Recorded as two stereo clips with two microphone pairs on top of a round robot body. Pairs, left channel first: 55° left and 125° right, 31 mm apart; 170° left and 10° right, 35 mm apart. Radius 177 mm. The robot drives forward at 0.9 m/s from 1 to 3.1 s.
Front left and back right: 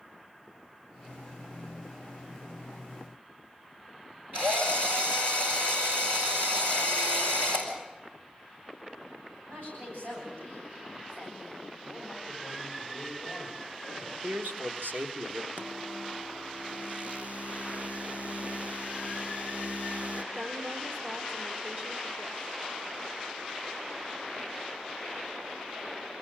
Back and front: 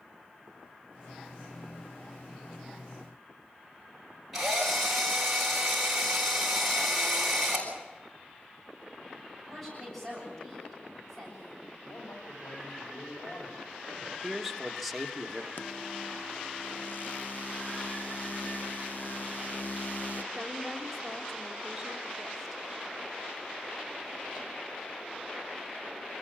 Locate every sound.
4.3 s a drill: 105° right, 7 m
9.5 s a woman speaking: 120° right, 9 m
11.8 s a man speaking: 175° left, 6 m
14.2 s a man speaking: 105° right, 1.6 m
15.6 s a microwave: 170° right, 1.1 m
20.3 s a woman speaking: 100° right, 2 m